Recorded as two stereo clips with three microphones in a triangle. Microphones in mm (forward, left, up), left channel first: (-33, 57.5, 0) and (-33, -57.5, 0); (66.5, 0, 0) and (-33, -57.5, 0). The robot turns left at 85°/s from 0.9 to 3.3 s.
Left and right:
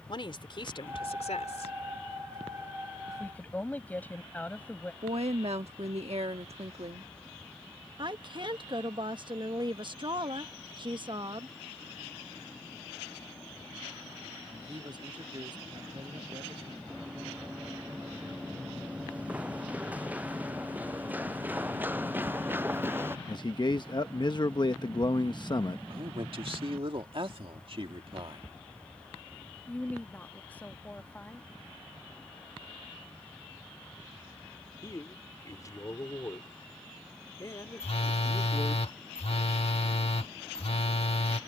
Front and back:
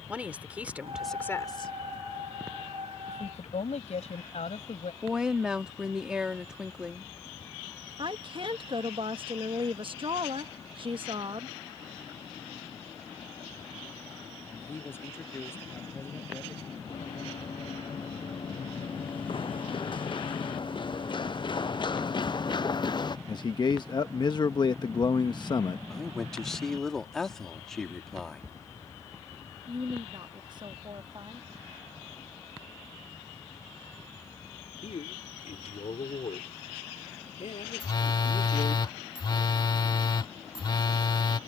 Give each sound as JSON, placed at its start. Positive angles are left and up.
{"t": 0.1, "sound": "a woman speaking", "azimuth_deg": 135}
{"t": 3.1, "sound": "a woman speaking", "azimuth_deg": 35}
{"t": 5.0, "sound": "a woman speaking", "azimuth_deg": -65}
{"t": 8.0, "sound": "a woman speaking", "azimuth_deg": -125}
{"t": 14.5, "sound": "a man speaking", "azimuth_deg": -40}
{"t": 16.9, "sound": "running footsteps", "azimuth_deg": -10}
{"t": 23.3, "sound": "a man speaking", "azimuth_deg": 60}
{"t": 25.9, "sound": "a man speaking", "azimuth_deg": -55}
{"t": 29.7, "sound": "a woman speaking", "azimuth_deg": 165}
{"t": 34.8, "sound": "a man speaking", "azimuth_deg": 30}
{"t": 37.8, "sound": "a phone buzzing", "azimuth_deg": 75}